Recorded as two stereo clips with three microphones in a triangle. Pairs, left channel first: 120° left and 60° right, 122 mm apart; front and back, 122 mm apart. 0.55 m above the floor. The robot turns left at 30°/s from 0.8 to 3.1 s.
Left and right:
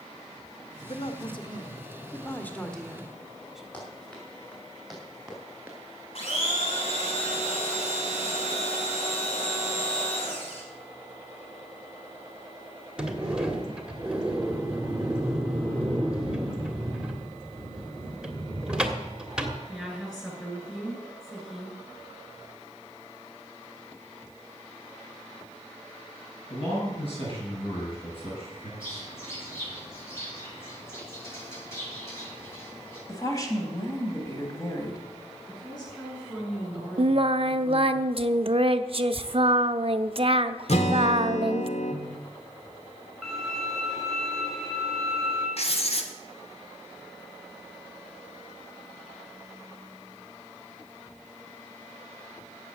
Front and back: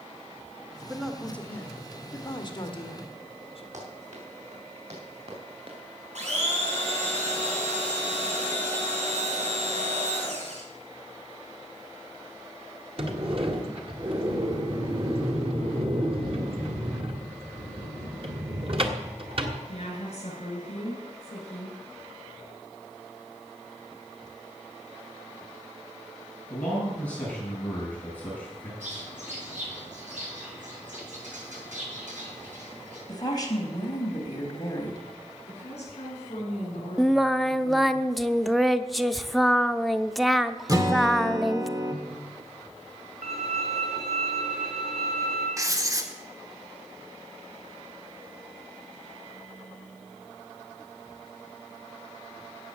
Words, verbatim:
Good luck, Mister King. Goodbye, Stratton. The long procession emerged at such events. The fashionable man appeared married. Because California My London Bridge is falling down, falling.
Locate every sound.
0.9 s a man speaking: 95° left, 1.5 m; by 3.6 s 25° left, 1.5 m
3.7 s running footsteps: 160° right, 6.5 m; by 5.8 s 135° right, 5 m
6.2 s a blender: 155° left, 4.5 m
13.0 s a sliding door: 140° right, 1.7 m
19.7 s a woman speaking: 30° left, 8 m
26.5 s a man speaking: 80° left, 8 m
28.8 s a bird: 170° right, 8 m
33.1 s a woman speaking: 55° left, 3 m
35.5 s a woman speaking: 35° left, 8 m
37.0 s singing: 90° right, 0.6 m
40.7 s a guitar: 125° left, 1.6 m
43.2 s a violin: 150° right, 6.5 m
45.6 s writing: 125° left, 1.4 m